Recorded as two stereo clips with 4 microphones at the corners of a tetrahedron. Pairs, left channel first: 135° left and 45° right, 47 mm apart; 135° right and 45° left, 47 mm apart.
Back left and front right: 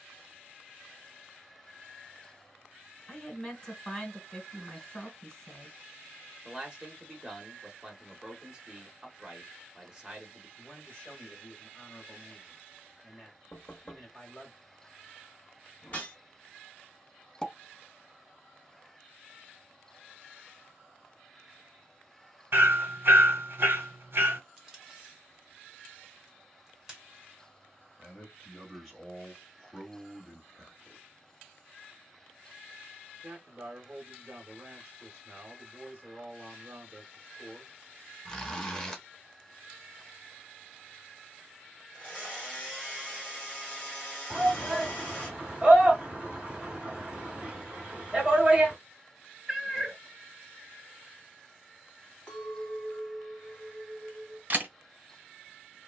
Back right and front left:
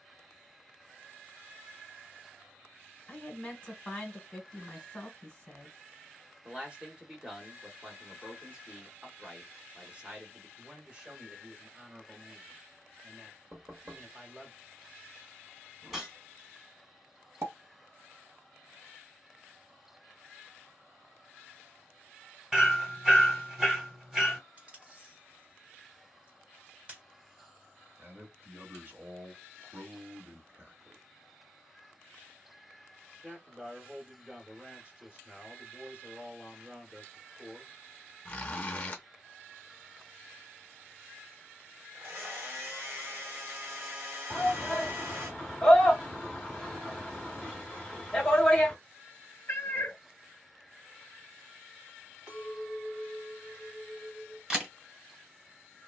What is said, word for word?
I had meant to find the fifty myself, he said. The last thing to be done was planting a broken ski upright by the side of the beach. He wanted to show me that he was an honorable man, and that even if I loved him. And if the others all crowed and cackled. Jack and I are holding down the ranch just now. The boys are all on round us, of course. Oh! Em bỏ đuôi kìa!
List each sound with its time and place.
3.1 s a woman speaking: 175° left, 1.5 m
6.5 s a man speaking: 10° left, 0.9 m
10.6 s a man speaking: 95° left, 1.2 m
13.5 s knocking: 80° left, 0.8 m
15.8 s a whoosh: 120° left, 1.4 m
17.4 s a pop: 60° left, 0.7 m
22.5 s hammering: 30° right, 1.0 m
24.6 s tape being pulled: 30° left, 1.5 m
28.0 s a man speaking: 50° left, 1.3 m
33.2 s a man speaking: 5° right, 1.0 m
38.2 s a zipper: 165° right, 0.6 m
41.9 s a blender: 65° left, 1.6 m
44.3 s a shout: 45° right, 1.3 m
49.5 s a cat meowing: 130° right, 0.7 m
52.3 s a clink: 70° left, 1.5 m
54.5 s a camera shutter: 25° right, 1.2 m